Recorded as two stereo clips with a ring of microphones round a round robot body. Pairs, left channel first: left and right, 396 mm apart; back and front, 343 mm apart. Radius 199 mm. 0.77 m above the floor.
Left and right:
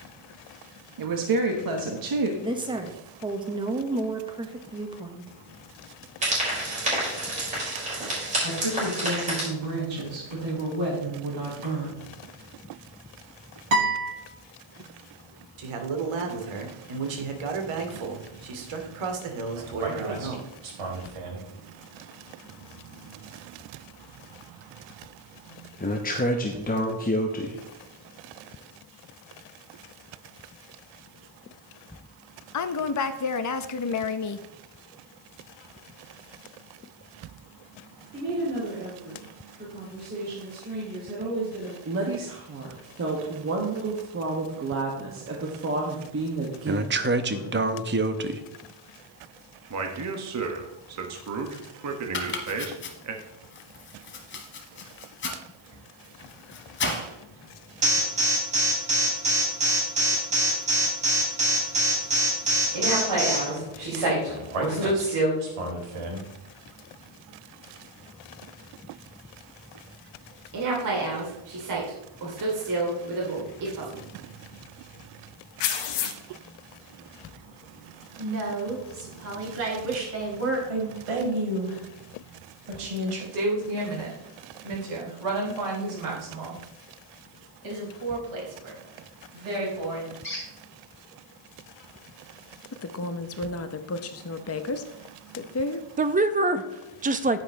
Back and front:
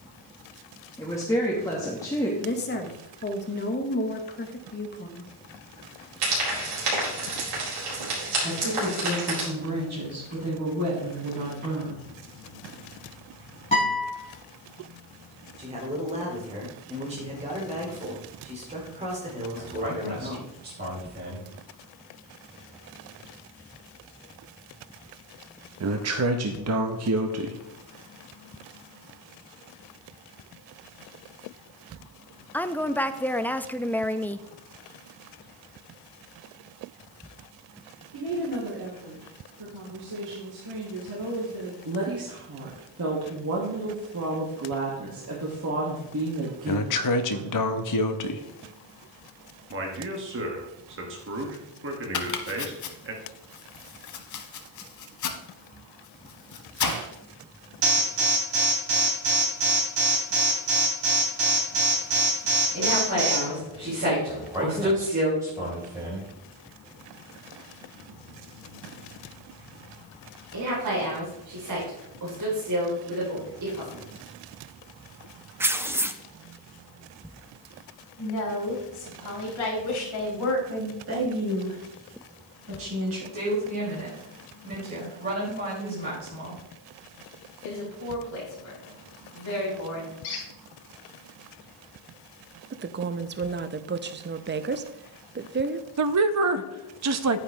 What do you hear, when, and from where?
1.0 s a woman speaking: 100° right, 1.1 m
2.4 s a woman speaking: 160° right, 1.1 m
6.2 s frying: 20° right, 4.5 m
8.4 s a woman speaking: 65° right, 6 m
13.7 s a guitar: 105° right, 4.5 m
15.6 s a man speaking: 75° right, 2 m
19.6 s a man speaking: 70° right, 3.5 m
25.8 s a man speaking: 25° left, 0.8 m
32.5 s a woman speaking: 95° left, 0.6 m
38.1 s a woman speaking: 25° right, 3 m
41.9 s a woman speaking: 40° right, 1.5 m
46.7 s a man speaking: 150° right, 0.7 m
49.7 s a man speaking: 50° right, 1.3 m
52.1 s chopping: 150° left, 1.1 m
57.8 s an alarm: 15° right, 3.5 m
62.7 s a woman speaking: 65° right, 5 m
64.3 s a man speaking: 80° right, 3.5 m
70.5 s a woman speaking: 45° right, 3 m
75.6 s tearing paper: 85° left, 0.8 m
78.2 s a woman speaking: 150° right, 4 m
80.7 s a woman speaking: 60° right, 4 m
83.3 s a woman speaking: 70° right, 4.5 m
87.6 s a woman speaking: 130° right, 4.5 m
90.2 s a squeak: 175° left, 4 m
92.7 s a woman speaking: 50° left, 0.7 m
96.0 s a woman speaking: 25° right, 0.5 m